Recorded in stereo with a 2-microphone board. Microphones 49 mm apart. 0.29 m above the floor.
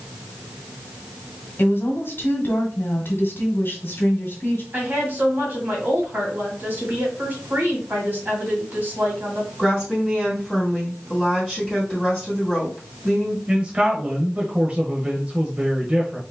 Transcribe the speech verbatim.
It was almost too dark now to distinguish the stranger's features. I had so much of my old heart left as to be at first grieved by this evident dislike on the... Grasping the end firmly, the lad shook out the rest of the rope, leaning... In Scotland, the course of events was very different.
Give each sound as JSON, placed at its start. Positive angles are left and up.
{"t": 1.6, "sound": "a woman speaking", "side_deg": 50, "distance_m": 1.6}
{"t": 4.7, "sound": "a woman speaking", "side_deg": -40, "distance_m": 2.0}
{"t": 9.6, "sound": "a woman speaking", "side_deg": 10, "distance_m": 2.0}
{"t": 13.5, "sound": "a man speaking", "side_deg": -20, "distance_m": 1.0}